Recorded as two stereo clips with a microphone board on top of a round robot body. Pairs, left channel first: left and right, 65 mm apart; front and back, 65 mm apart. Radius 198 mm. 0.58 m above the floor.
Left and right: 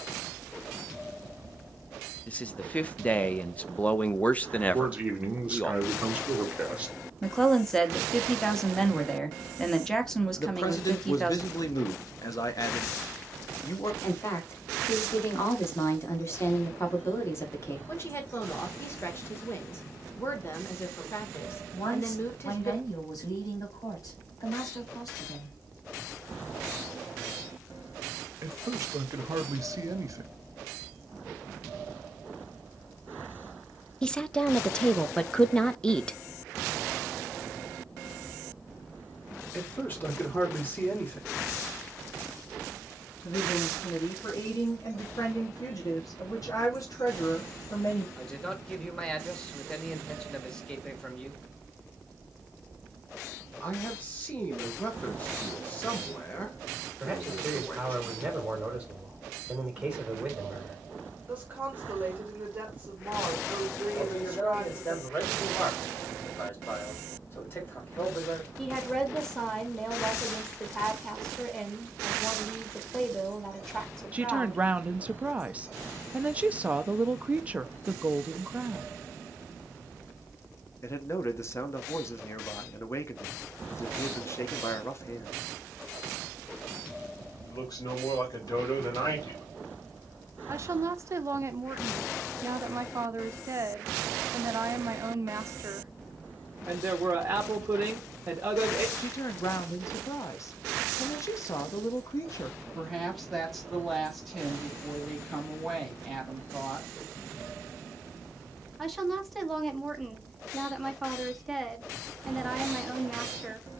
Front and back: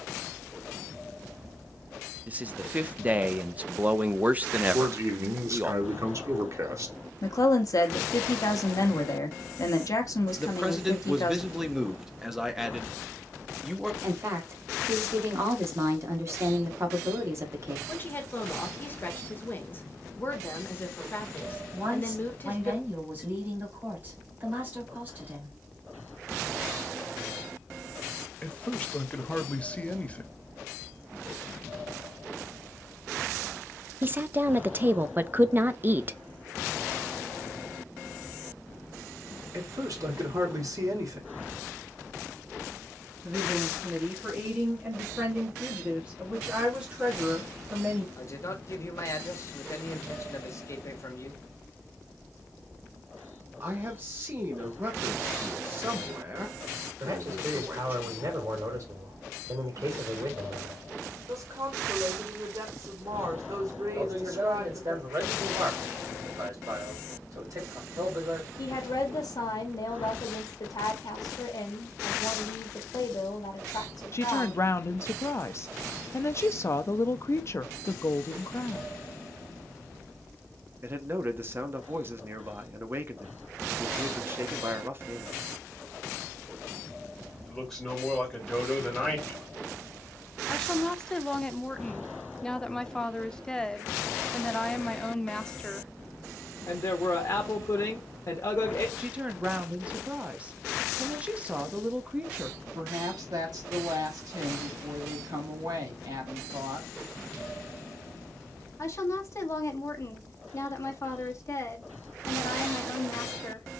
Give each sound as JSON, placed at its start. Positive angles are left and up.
{"t": 2.3, "sound": "a man speaking", "azimuth_deg": 140, "distance_m": 0.6}
{"t": 4.7, "sound": "a man speaking", "azimuth_deg": -155, "distance_m": 1.6}
{"t": 7.2, "sound": "a woman speaking", "azimuth_deg": 10, "distance_m": 1.3}
{"t": 10.4, "sound": "a man speaking", "azimuth_deg": 95, "distance_m": 1.0}
{"t": 14.0, "sound": "a woman speaking", "azimuth_deg": 135, "distance_m": 1.7}
{"t": 17.9, "sound": "a woman speaking", "azimuth_deg": 50, "distance_m": 1.8}
{"t": 21.7, "sound": "a woman speaking", "azimuth_deg": 115, "distance_m": 2.5}
{"t": 28.4, "sound": "a man speaking", "azimuth_deg": -70, "distance_m": 1.0}
{"t": 34.0, "sound": "a woman speaking", "azimuth_deg": 155, "distance_m": 0.7}
{"t": 39.5, "sound": "a man speaking", "azimuth_deg": 150, "distance_m": 2.5}
{"t": 43.2, "sound": "a woman speaking", "azimuth_deg": 105, "distance_m": 1.7}
{"t": 48.2, "sound": "a man speaking", "azimuth_deg": 15, "distance_m": 1.6}
{"t": 53.6, "sound": "a man speaking", "azimuth_deg": 140, "distance_m": 1.3}
{"t": 57.0, "sound": "a man speaking", "azimuth_deg": -165, "distance_m": 2.5}
{"t": 61.3, "sound": "a woman speaking", "azimuth_deg": -155, "distance_m": 1.7}
{"t": 64.0, "sound": "a man speaking", "azimuth_deg": 145, "distance_m": 3.0}
{"t": 68.6, "sound": "a woman speaking", "azimuth_deg": 5, "distance_m": 1.4}
{"t": 74.1, "sound": "a woman speaking", "azimuth_deg": -25, "distance_m": 0.7}
{"t": 80.8, "sound": "a man speaking", "azimuth_deg": 130, "distance_m": 0.9}
{"t": 87.5, "sound": "a man speaking", "azimuth_deg": 85, "distance_m": 2.5}
{"t": 90.5, "sound": "a woman speaking", "azimuth_deg": -75, "distance_m": 0.9}
{"t": 96.7, "sound": "a man speaking", "azimuth_deg": -35, "distance_m": 1.0}
{"t": 99.0, "sound": "a woman speaking", "azimuth_deg": 115, "distance_m": 0.9}
{"t": 102.7, "sound": "a woman speaking", "azimuth_deg": 180, "distance_m": 2.5}
{"t": 108.8, "sound": "a woman speaking", "azimuth_deg": 0, "distance_m": 1.3}